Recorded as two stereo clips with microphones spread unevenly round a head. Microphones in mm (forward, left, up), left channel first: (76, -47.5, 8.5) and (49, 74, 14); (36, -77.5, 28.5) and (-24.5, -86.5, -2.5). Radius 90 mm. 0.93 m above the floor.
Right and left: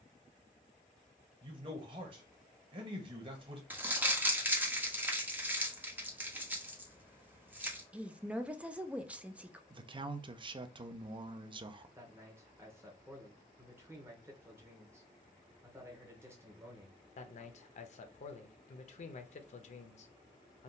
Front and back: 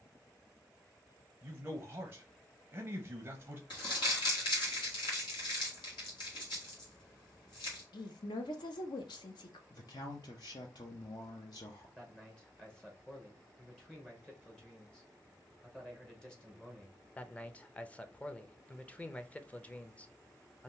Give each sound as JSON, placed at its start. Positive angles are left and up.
{"t": 1.4, "sound": "a man speaking", "azimuth_deg": 155, "distance_m": 0.8}
{"t": 3.7, "sound": "crumpling", "azimuth_deg": 25, "distance_m": 1.1}
{"t": 7.9, "sound": "a woman speaking", "azimuth_deg": 25, "distance_m": 0.6}
{"t": 9.7, "sound": "a man speaking", "azimuth_deg": 60, "distance_m": 0.5}
{"t": 12.0, "sound": "a man speaking", "azimuth_deg": 145, "distance_m": 0.9}
{"t": 17.2, "sound": "a man speaking", "azimuth_deg": -75, "distance_m": 0.6}